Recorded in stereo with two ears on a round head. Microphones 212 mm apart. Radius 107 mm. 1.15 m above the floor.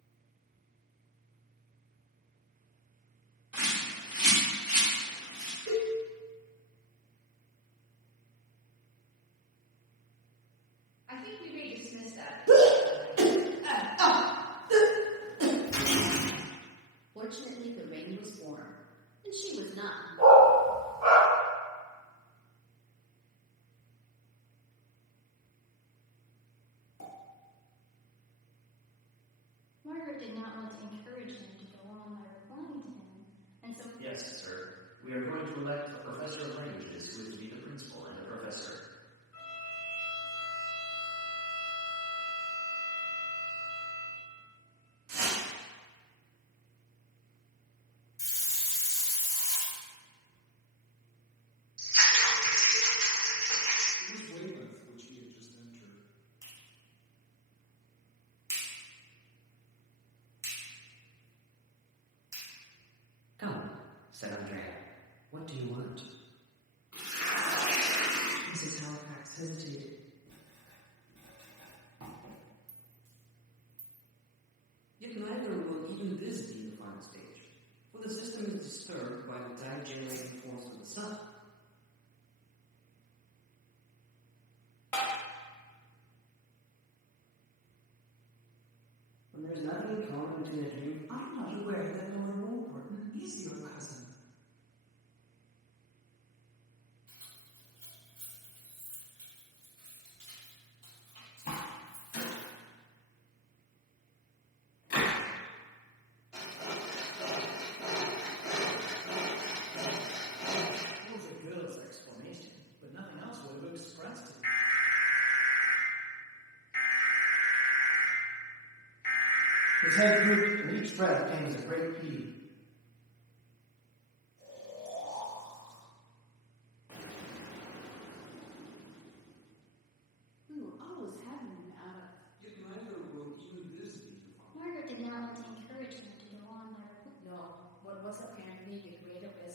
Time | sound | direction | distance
3.5 | a bird | 5° right (ahead or behind) | 1.2 m
5.7 | a cowbell | 50° right (ahead or behind) | 1.4 m
11.1 | a woman speaking | 40° right (ahead or behind) | 1.1 m
12.5 | a shout | 65° right (ahead or behind) | 0.7 m
15.7 | a rattle | 15° left (ahead or behind) | 0.9 m
17.1 | a woman speaking | 20° right (ahead or behind) | 0.6 m
20.2 | a dog barking | 35° right (ahead or behind) | 1.2 m
27.0 | a pop | 60° left (ahead or behind) | 1.2 m
29.8 | a woman speaking | 5° right (ahead or behind) | 0.5 m
34.0 | a man speaking | 60° right (ahead or behind) | 1.3 m
39.3 | a violin | 65° left (ahead or behind) | 1.0 m
45.1 | a whoosh | 60° right (ahead or behind) | 0.5 m
48.2 | a hiss | 15° left (ahead or behind) | 0.5 m
51.8 | scissors | 65° right (ahead or behind) | 1.3 m
54.0 | a man speaking | 25° left (ahead or behind) | 0.7 m
56.4 | a clap | 15° right (ahead or behind) | 0.6 m
63.4 | a man speaking | 45° right (ahead or behind) | 0.5 m
66.9 | tearing paper | 5° right (ahead or behind) | 1.1 m
68.5 | a woman speaking | 45° right (ahead or behind) | 1.3 m
70.3 | writing | 55° right (ahead or behind) | 1.0 m
72.7 | a rattle | 70° right (ahead or behind) | 0.7 m
75.0 | a man speaking | 35° right (ahead or behind) | 0.6 m
80.1 | a whoosh | 75° right (ahead or behind) | 1.4 m
84.9 | tapping | 5° left (ahead or behind) | 0.7 m
89.3 | a man speaking | 50° right (ahead or behind) | 0.6 m
91.1 | a woman speaking | 70° right (ahead or behind) | 0.9 m
97.1 | keys jangling | 75° right (ahead or behind) | 1.6 m
101.5 | a door slam | 35° left (ahead or behind) | 0.6 m
106.3 | breathing | 5° right (ahead or behind) | 1.3 m
111.0 | a man speaking | 45° right (ahead or behind) | 0.5 m
114.4 | an alarm | 40° left (ahead or behind) | 0.8 m
119.8 | a man speaking | 25° right (ahead or behind) | 1.2 m
124.4 | snoring | 70° right (ahead or behind) | 1.9 m
126.9 | an explosion | 5° right (ahead or behind) | 0.6 m
130.5 | a woman speaking | 50° right (ahead or behind) | 1.2 m
132.4 | a man speaking | 20° left (ahead or behind) | 1.2 m
134.5 | a woman speaking | 25° left (ahead or behind) | 0.6 m
137.2 | a woman speaking | 40° left (ahead or behind) | 0.5 m